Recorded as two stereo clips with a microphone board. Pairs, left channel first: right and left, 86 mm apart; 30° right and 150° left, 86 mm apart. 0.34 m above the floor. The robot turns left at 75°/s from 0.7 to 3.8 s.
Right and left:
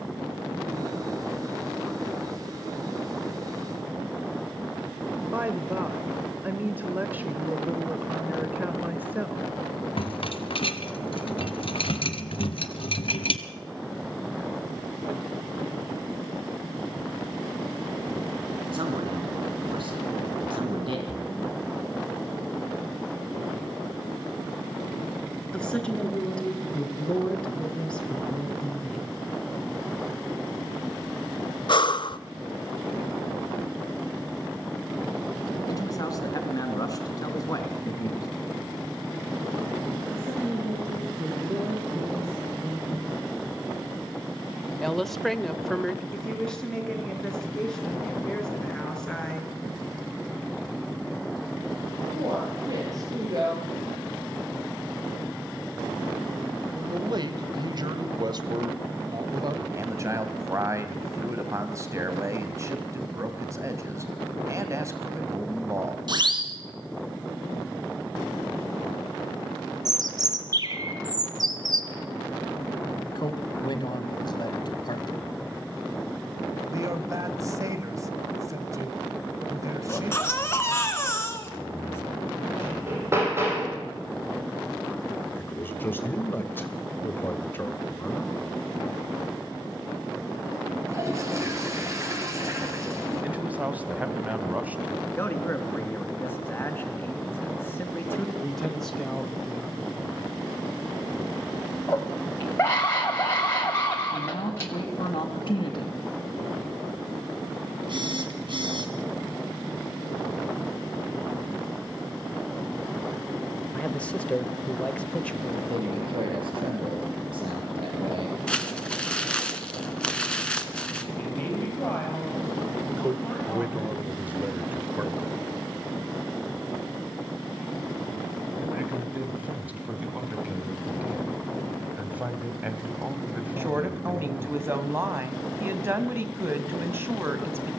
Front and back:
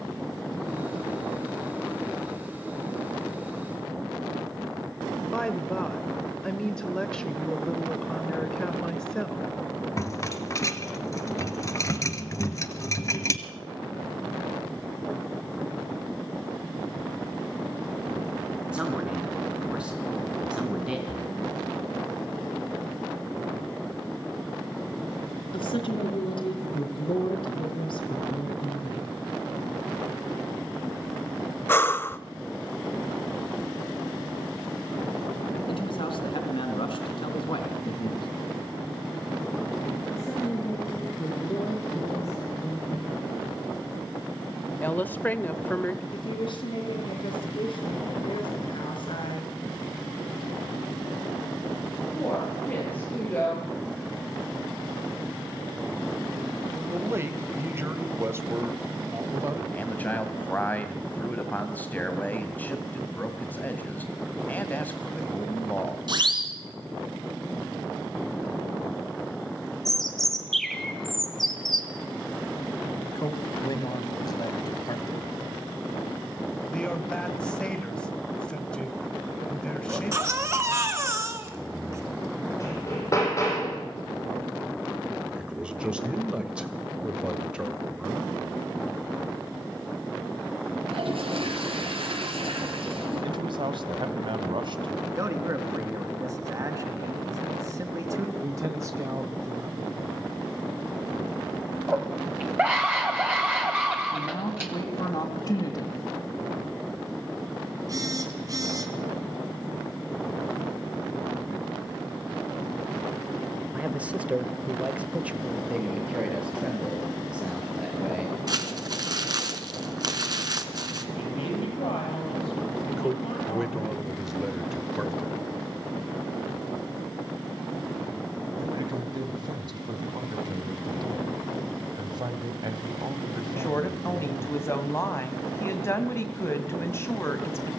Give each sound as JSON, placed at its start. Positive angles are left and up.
{"t": 5.3, "sound": "a woman speaking", "azimuth_deg": 45, "distance_m": 1.2}
{"t": 10.0, "sound": "a rattle", "azimuth_deg": -85, "distance_m": 1.5}
{"t": 18.7, "sound": "a man speaking", "azimuth_deg": 75, "distance_m": 3.0}
{"t": 21.1, "sound": "a splash", "azimuth_deg": -80, "distance_m": 2.0}
{"t": 25.5, "sound": "a woman speaking", "azimuth_deg": -10, "distance_m": 4.0}
{"t": 31.7, "sound": "breathing", "azimuth_deg": -90, "distance_m": 0.6}
{"t": 35.7, "sound": "a man speaking", "azimuth_deg": -45, "distance_m": 3.5}
{"t": 40.1, "sound": "a woman speaking", "azimuth_deg": 30, "distance_m": 5.5}
{"t": 44.8, "sound": "a woman speaking", "azimuth_deg": -10, "distance_m": 0.9}
{"t": 46.1, "sound": "a woman speaking", "azimuth_deg": -10, "distance_m": 5.5}
{"t": 52.1, "sound": "a woman speaking", "azimuth_deg": 40, "distance_m": 9.5}
{"t": 56.7, "sound": "a man speaking", "azimuth_deg": 100, "distance_m": 2.0}
{"t": 59.7, "sound": "a man speaking", "azimuth_deg": 40, "distance_m": 1.9}
{"t": 66.1, "sound": "a siren", "azimuth_deg": 120, "distance_m": 3.0}
{"t": 69.8, "sound": "a bird", "azimuth_deg": 60, "distance_m": 2.0}
{"t": 73.2, "sound": "a man speaking", "azimuth_deg": -65, "distance_m": 2.5}
{"t": 76.7, "sound": "a man speaking", "azimuth_deg": 50, "distance_m": 2.0}
{"t": 79.9, "sound": "a baby crying", "azimuth_deg": -150, "distance_m": 2.5}
{"t": 82.6, "sound": "hammering", "azimuth_deg": 30, "distance_m": 8.5}
{"t": 85.3, "sound": "a man speaking", "azimuth_deg": -140, "distance_m": 1.7}
{"t": 90.9, "sound": "a toilet flushing", "azimuth_deg": 145, "distance_m": 4.0}
{"t": 93.2, "sound": "a man speaking", "azimuth_deg": 160, "distance_m": 2.0}
{"t": 95.1, "sound": "a man speaking", "azimuth_deg": -155, "distance_m": 3.0}
{"t": 98.4, "sound": "a man speaking", "azimuth_deg": -175, "distance_m": 1.5}
{"t": 101.9, "sound": "a scream", "azimuth_deg": -145, "distance_m": 2.0}
{"t": 104.1, "sound": "a woman speaking", "azimuth_deg": -65, "distance_m": 2.5}
{"t": 107.9, "sound": "a phone buzzing", "azimuth_deg": 105, "distance_m": 3.0}
{"t": 113.7, "sound": "a man speaking", "azimuth_deg": -150, "distance_m": 1.0}
{"t": 115.5, "sound": "a man speaking", "azimuth_deg": 75, "distance_m": 6.0}
{"t": 118.5, "sound": "crumpling", "azimuth_deg": -170, "distance_m": 2.0}
{"t": 121.2, "sound": "a woman speaking", "azimuth_deg": -25, "distance_m": 10.0}
{"t": 123.0, "sound": "a man speaking", "azimuth_deg": 80, "distance_m": 0.9}
{"t": 128.6, "sound": "a man speaking", "azimuth_deg": 160, "distance_m": 2.5}
{"t": 133.6, "sound": "a woman speaking", "azimuth_deg": 30, "distance_m": 2.5}